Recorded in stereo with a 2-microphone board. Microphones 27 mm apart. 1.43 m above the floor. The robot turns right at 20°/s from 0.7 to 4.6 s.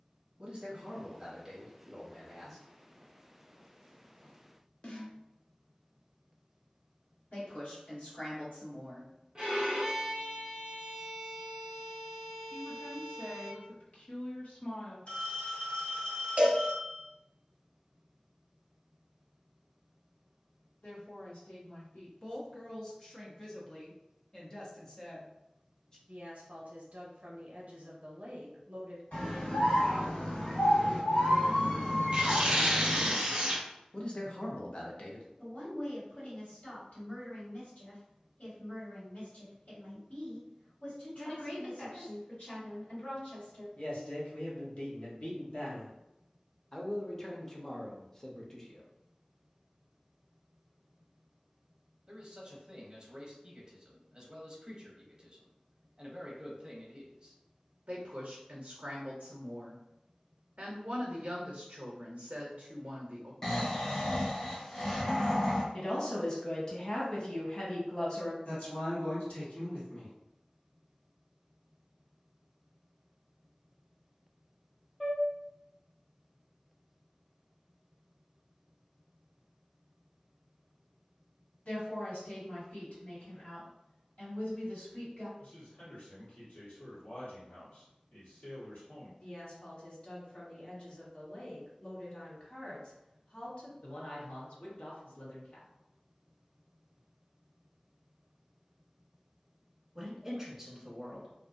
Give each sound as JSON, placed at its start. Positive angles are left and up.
{"t": 0.4, "sound": "a man speaking", "azimuth_deg": -40, "distance_m": 1.1}
{"t": 4.8, "sound": "a snare drum", "side_deg": 45, "distance_m": 0.7}
{"t": 7.3, "sound": "a woman speaking", "side_deg": 85, "distance_m": 1.6}
{"t": 9.3, "sound": "a violin", "side_deg": -25, "distance_m": 0.8}
{"t": 12.5, "sound": "a woman speaking", "side_deg": 65, "distance_m": 0.8}
{"t": 15.1, "sound": "a phone ringing", "side_deg": 50, "distance_m": 1.1}
{"t": 16.4, "sound": "a cowbell", "side_deg": -55, "distance_m": 0.7}
{"t": 20.8, "sound": "a woman speaking", "side_deg": 60, "distance_m": 0.9}
{"t": 22.2, "sound": "a woman speaking", "side_deg": 25, "distance_m": 0.6}
{"t": 26.1, "sound": "a woman speaking", "side_deg": -65, "distance_m": 0.7}
{"t": 29.1, "sound": "a scream", "side_deg": 75, "distance_m": 1.8}
{"t": 32.1, "sound": "tearing paper", "side_deg": -45, "distance_m": 0.6}
{"t": 33.9, "sound": "a man speaking", "side_deg": 45, "distance_m": 0.6}
{"t": 35.4, "sound": "a woman speaking", "side_deg": 70, "distance_m": 1.6}
{"t": 41.1, "sound": "a woman speaking", "side_deg": 80, "distance_m": 1.6}
{"t": 43.8, "sound": "a man speaking", "side_deg": 55, "distance_m": 0.9}
{"t": 46.7, "sound": "a man speaking", "side_deg": 15, "distance_m": 0.6}
{"t": 52.1, "sound": "a man speaking", "side_deg": -25, "distance_m": 0.7}
{"t": 57.9, "sound": "a woman speaking", "side_deg": -70, "distance_m": 0.6}
{"t": 63.4, "sound": "snoring", "side_deg": 20, "distance_m": 0.7}
{"t": 65.7, "sound": "a woman speaking", "side_deg": 30, "distance_m": 0.9}
{"t": 68.5, "sound": "a man speaking", "side_deg": 75, "distance_m": 1.4}
{"t": 75.0, "sound": "a flute", "side_deg": 20, "distance_m": 0.7}
{"t": 81.7, "sound": "a woman speaking", "side_deg": 75, "distance_m": 1.8}
{"t": 85.4, "sound": "a man speaking", "side_deg": 80, "distance_m": 1.4}
{"t": 89.2, "sound": "a woman speaking", "side_deg": 45, "distance_m": 1.2}
{"t": 93.8, "sound": "a man speaking", "side_deg": 80, "distance_m": 1.1}
{"t": 100.0, "sound": "a man speaking", "side_deg": -5, "distance_m": 1.3}